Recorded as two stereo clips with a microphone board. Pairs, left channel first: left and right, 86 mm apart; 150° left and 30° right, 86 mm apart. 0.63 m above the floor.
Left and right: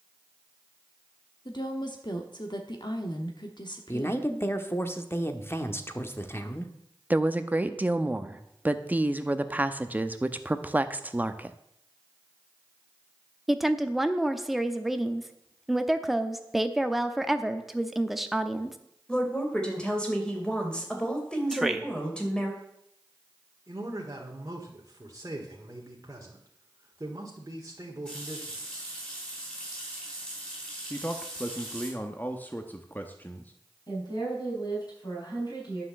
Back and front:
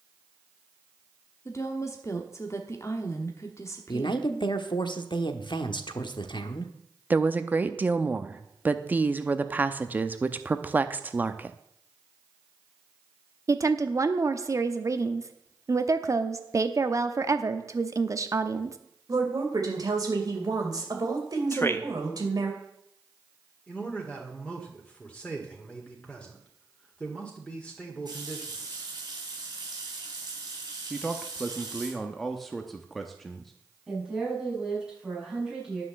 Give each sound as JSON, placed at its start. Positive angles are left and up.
{"t": 1.4, "sound": "a woman speaking", "azimuth_deg": 100, "distance_m": 1.0}
{"t": 3.9, "sound": "a man speaking", "azimuth_deg": 150, "distance_m": 1.1}
{"t": 7.1, "sound": "a woman speaking", "azimuth_deg": -55, "distance_m": 0.6}
{"t": 13.5, "sound": "a woman speaking", "azimuth_deg": 0, "distance_m": 0.8}
{"t": 19.1, "sound": "a woman speaking", "azimuth_deg": 10, "distance_m": 2.5}
{"t": 21.5, "sound": "a man speaking", "azimuth_deg": -175, "distance_m": 0.7}
{"t": 23.7, "sound": "a man speaking", "azimuth_deg": -135, "distance_m": 1.6}
{"t": 28.1, "sound": "a running tap", "azimuth_deg": 10, "distance_m": 4.5}
{"t": 30.9, "sound": "a man speaking", "azimuth_deg": 65, "distance_m": 0.9}
{"t": 33.9, "sound": "a woman speaking", "azimuth_deg": 50, "distance_m": 5.0}